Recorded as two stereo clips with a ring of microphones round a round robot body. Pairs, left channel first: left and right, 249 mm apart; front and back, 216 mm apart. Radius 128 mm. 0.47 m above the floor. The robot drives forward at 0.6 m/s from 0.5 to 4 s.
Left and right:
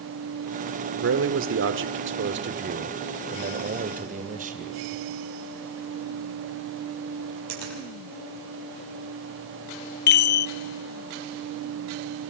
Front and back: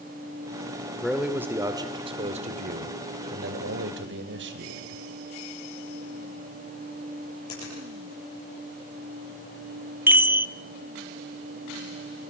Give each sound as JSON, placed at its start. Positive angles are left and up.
{"t": 1.0, "sound": "a man speaking", "azimuth_deg": -90, "distance_m": 1.5}
{"t": 7.5, "sound": "a finger snap", "azimuth_deg": -65, "distance_m": 10.0}
{"t": 10.1, "sound": "a chime", "azimuth_deg": 105, "distance_m": 0.5}